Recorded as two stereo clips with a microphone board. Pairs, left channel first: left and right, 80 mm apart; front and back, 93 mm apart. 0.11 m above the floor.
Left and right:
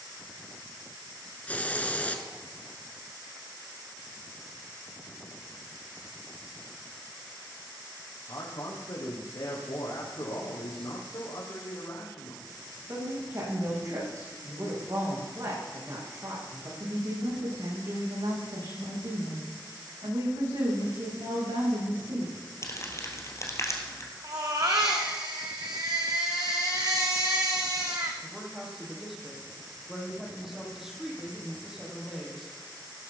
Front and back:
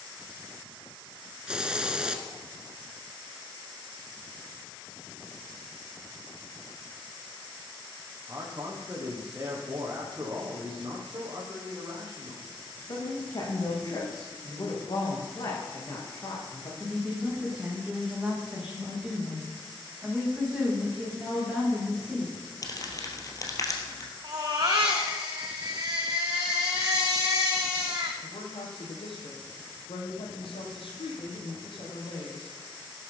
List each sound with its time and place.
1.5 s a hiss: 115° left, 1.2 m
8.3 s a man speaking: 125° left, 3 m
12.8 s a woman speaking: 45° right, 6 m
16.8 s a woman speaking: 95° right, 7.5 m
22.6 s crumpling: 45° left, 2.5 m
24.2 s a baby crying: 130° right, 3.5 m
28.2 s a woman speaking: 5° right, 4 m